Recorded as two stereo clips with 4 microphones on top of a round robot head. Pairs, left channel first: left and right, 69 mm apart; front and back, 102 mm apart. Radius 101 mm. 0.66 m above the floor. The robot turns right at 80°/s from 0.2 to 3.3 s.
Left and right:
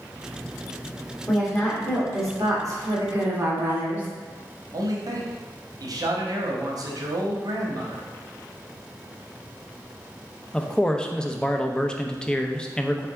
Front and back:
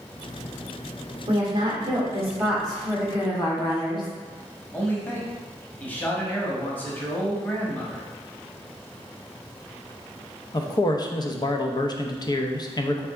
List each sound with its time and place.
1.3 s a woman speaking: 165° left, 1.7 m; by 4.1 s 30° right, 1.7 m
4.7 s a man speaking: 70° right, 1.0 m
10.5 s a man speaking: 20° left, 0.6 m